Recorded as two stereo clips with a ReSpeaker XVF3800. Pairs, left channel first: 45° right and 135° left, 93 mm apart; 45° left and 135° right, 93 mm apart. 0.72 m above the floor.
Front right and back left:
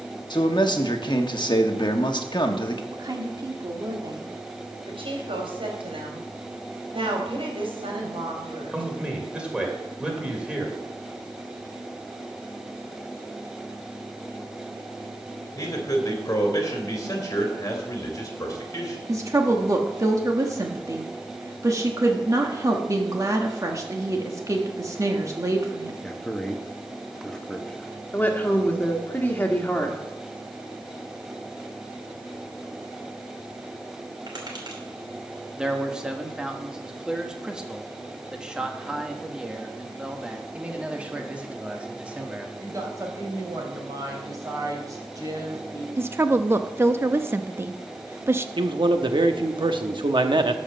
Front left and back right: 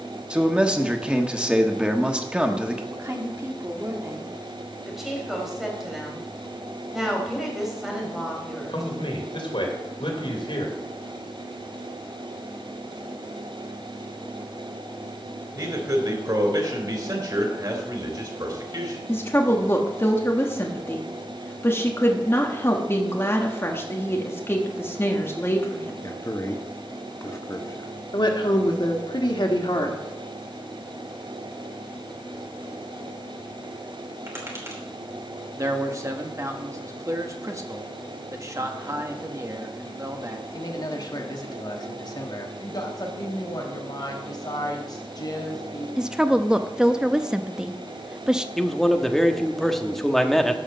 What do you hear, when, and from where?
0.3 s a man speaking: 60° right, 1.2 m
2.9 s a woman speaking: 170° left, 1.6 m
4.9 s a woman speaking: 140° left, 3.5 m
8.7 s a man speaking: 55° left, 2.5 m
15.6 s a man speaking: 95° right, 3 m
19.1 s a woman speaking: 95° left, 1.2 m
26.0 s a man speaking: 35° left, 1.0 m
28.1 s a woman speaking: 20° left, 1.6 m
34.3 s tapping: 165° left, 3 m
35.6 s a man speaking: 150° right, 1.3 m
40.5 s a man speaking: 60° left, 1.5 m
42.6 s a woman speaking: 85° left, 3 m
46.0 s a woman speaking: 150° left, 0.6 m
48.6 s a man speaking: 130° left, 0.9 m